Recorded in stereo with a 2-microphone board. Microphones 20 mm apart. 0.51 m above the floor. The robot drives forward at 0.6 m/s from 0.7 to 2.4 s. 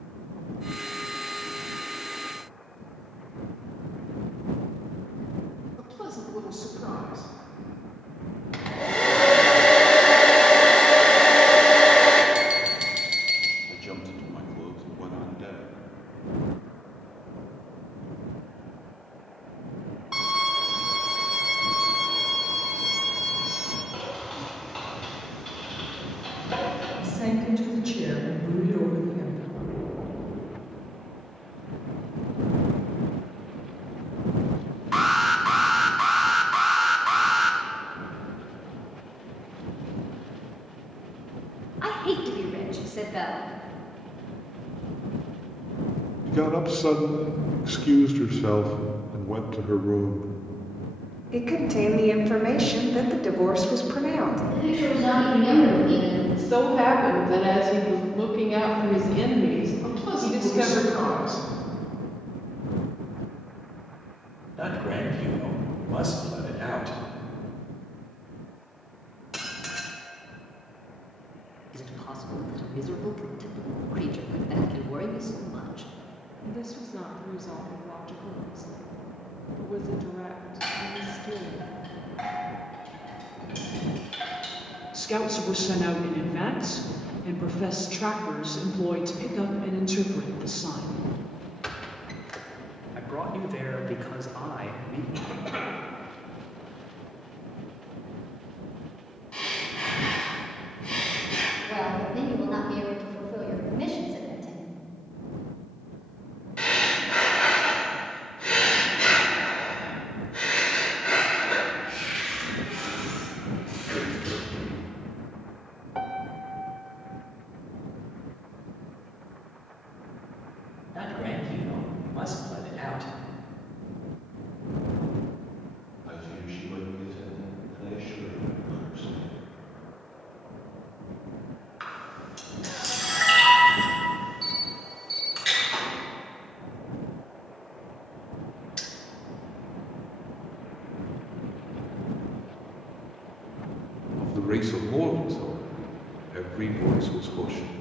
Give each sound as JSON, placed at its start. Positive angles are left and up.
{"t": 5.8, "sound": "a woman speaking", "side_deg": -15, "distance_m": 1.2}
{"t": 8.5, "sound": "a hair dryer", "side_deg": 70, "distance_m": 1.0}
{"t": 12.3, "sound": "tapping", "side_deg": -55, "distance_m": 1.1}
{"t": 13.7, "sound": "a man speaking", "side_deg": -5, "distance_m": 1.0}
{"t": 20.1, "sound": "a violin", "side_deg": -20, "distance_m": 2.5}
{"t": 23.9, "sound": "a bird", "side_deg": 35, "distance_m": 3.5}
{"t": 27.0, "sound": "a woman speaking", "side_deg": -20, "distance_m": 3.0}
{"t": 29.6, "sound": "a splash", "side_deg": -5, "distance_m": 3.0}
{"t": 34.9, "sound": "an alarm", "side_deg": -10, "distance_m": 0.7}
{"t": 41.8, "sound": "a woman speaking", "side_deg": 35, "distance_m": 0.8}
{"t": 46.3, "sound": "a man speaking", "side_deg": 25, "distance_m": 0.7}
{"t": 51.3, "sound": "a woman speaking", "side_deg": -20, "distance_m": 1.1}
{"t": 54.5, "sound": "a woman speaking", "side_deg": 75, "distance_m": 4.0}
{"t": 56.3, "sound": "a woman speaking", "side_deg": 10, "distance_m": 1.2}
{"t": 59.8, "sound": "a woman speaking", "side_deg": 75, "distance_m": 3.0}
{"t": 64.6, "sound": "a man speaking", "side_deg": -5, "distance_m": 2.5}
{"t": 69.3, "sound": "dishes clattering", "side_deg": -5, "distance_m": 1.1}
{"t": 71.7, "sound": "a man speaking", "side_deg": 25, "distance_m": 0.8}
{"t": 76.5, "sound": "a woman speaking", "side_deg": 20, "distance_m": 0.7}
{"t": 80.6, "sound": "a chime", "side_deg": 70, "distance_m": 3.0}
{"t": 84.9, "sound": "a woman speaking", "side_deg": 40, "distance_m": 1.0}
{"t": 91.6, "sound": "a squeak", "side_deg": 30, "distance_m": 0.9}
{"t": 93.0, "sound": "a man speaking", "side_deg": -5, "distance_m": 0.7}
{"t": 95.1, "sound": "a cough", "side_deg": -15, "distance_m": 1.3}
{"t": 99.3, "sound": "breathing", "side_deg": 65, "distance_m": 1.3}
{"t": 101.6, "sound": "a woman speaking", "side_deg": -15, "distance_m": 3.0}
{"t": 106.6, "sound": "breathing", "side_deg": 65, "distance_m": 0.9}
{"t": 111.8, "sound": "a cupboard door", "side_deg": 50, "distance_m": 3.0}
{"t": 116.0, "sound": "a piano", "side_deg": -35, "distance_m": 0.6}
{"t": 120.9, "sound": "a man speaking", "side_deg": 10, "distance_m": 3.5}
{"t": 126.0, "sound": "a man speaking", "side_deg": 35, "distance_m": 3.0}
{"t": 131.8, "sound": "a camera shutter", "side_deg": 0, "distance_m": 3.0}
{"t": 135.7, "sound": "a pop", "side_deg": -35, "distance_m": 1.8}
{"t": 138.8, "sound": "keys jangling", "side_deg": 50, "distance_m": 0.7}
{"t": 144.2, "sound": "a man speaking", "side_deg": 0, "distance_m": 0.9}